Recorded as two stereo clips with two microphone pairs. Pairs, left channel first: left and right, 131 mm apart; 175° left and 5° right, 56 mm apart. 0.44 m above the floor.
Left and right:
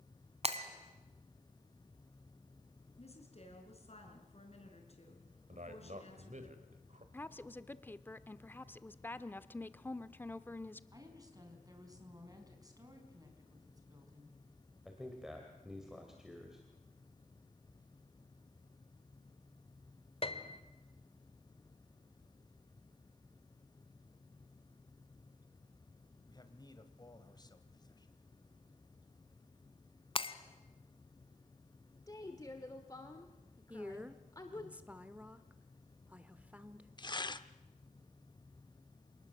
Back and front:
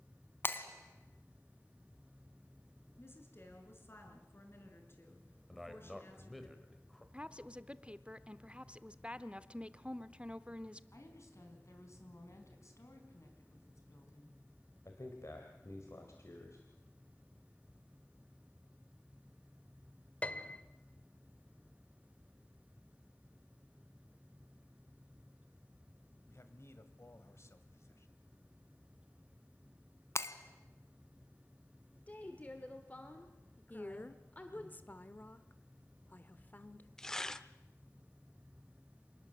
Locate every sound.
0.4 s breaking glass: 135° right, 1.9 m
3.0 s a woman speaking: 130° left, 4.5 m
5.5 s a man speaking: 95° right, 1.8 m
7.1 s a woman speaking: 30° left, 0.8 m
10.9 s a woman speaking: 155° right, 4 m
14.8 s a man speaking: straight behind, 2.5 m
20.2 s a piano: 115° left, 1.2 m
26.3 s a man speaking: 145° left, 2 m
30.1 s breaking glass: 140° left, 1.0 m
32.1 s a woman speaking: 130° left, 1.6 m
33.7 s a woman speaking: 165° right, 1.0 m
37.0 s tearing paper: 100° left, 0.6 m